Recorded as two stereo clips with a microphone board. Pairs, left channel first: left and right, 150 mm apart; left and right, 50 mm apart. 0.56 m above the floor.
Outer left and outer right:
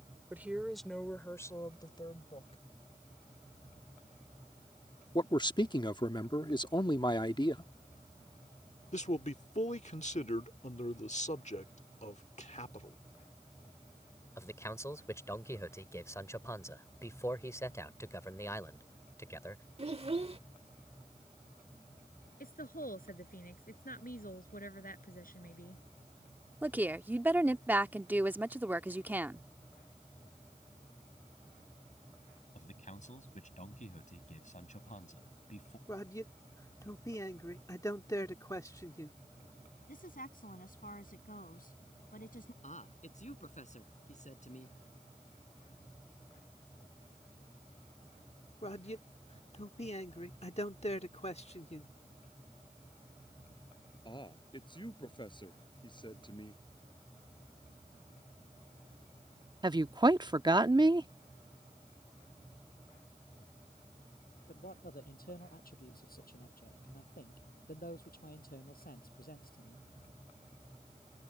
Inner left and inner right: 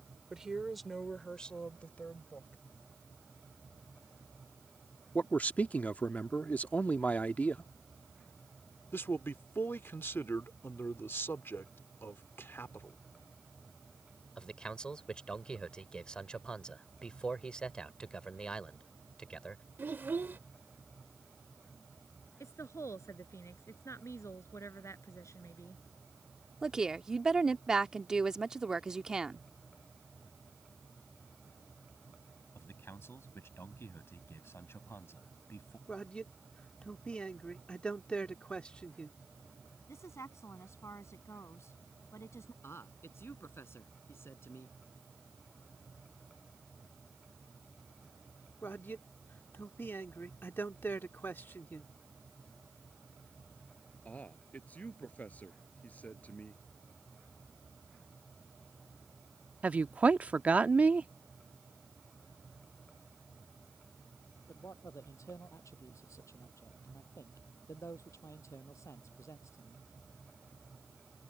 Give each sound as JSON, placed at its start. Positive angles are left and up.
{"t": 0.3, "sound": "a woman speaking", "side_deg": -15}
{"t": 5.2, "sound": "a man speaking", "side_deg": 30}
{"t": 8.9, "sound": "a man speaking", "side_deg": 50}
{"t": 14.4, "sound": "a man speaking", "side_deg": 20}
{"t": 19.8, "sound": "a child speaking", "side_deg": -40}
{"t": 22.4, "sound": "a woman speaking", "side_deg": 70}
{"t": 26.6, "sound": "a woman speaking", "side_deg": -10}
{"t": 32.5, "sound": "a man speaking", "side_deg": 55}
{"t": 35.9, "sound": "a man speaking", "side_deg": 20}
{"t": 39.9, "sound": "a woman speaking", "side_deg": 70}
{"t": 42.6, "sound": "a man speaking", "side_deg": 55}
{"t": 48.6, "sound": "a man speaking", "side_deg": 45}
{"t": 54.0, "sound": "a man speaking", "side_deg": 30}
{"t": 59.6, "sound": "a woman speaking", "side_deg": -30}
{"t": 64.5, "sound": "a man speaking", "side_deg": 80}